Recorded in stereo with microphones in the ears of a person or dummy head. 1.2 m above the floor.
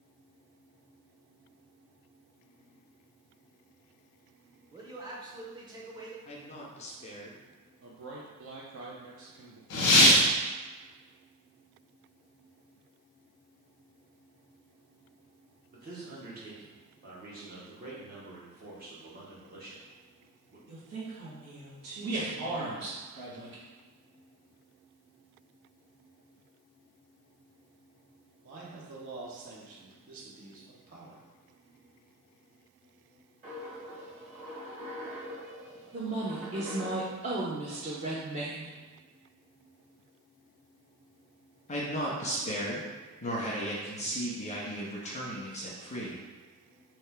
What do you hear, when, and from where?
4.7 s a man speaking: 20° right (ahead or behind), 0.6 m
6.2 s a man speaking: 30° left (ahead or behind), 0.7 m
7.8 s a man speaking: 65° right (ahead or behind), 0.5 m
9.7 s a whoosh: 70° left (ahead or behind), 0.8 m
15.7 s a man speaking: 45° right (ahead or behind), 1.1 m
20.7 s a woman speaking: 75° right (ahead or behind), 1.7 m
22.0 s a man speaking: 70° right (ahead or behind), 1.3 m
28.4 s a man speaking: 45° right (ahead or behind), 1.4 m
33.4 s a dropped coin: 35° right (ahead or behind), 1.7 m
35.9 s a woman speaking: 30° right (ahead or behind), 0.6 m
41.7 s a man speaking: 30° left (ahead or behind), 0.7 m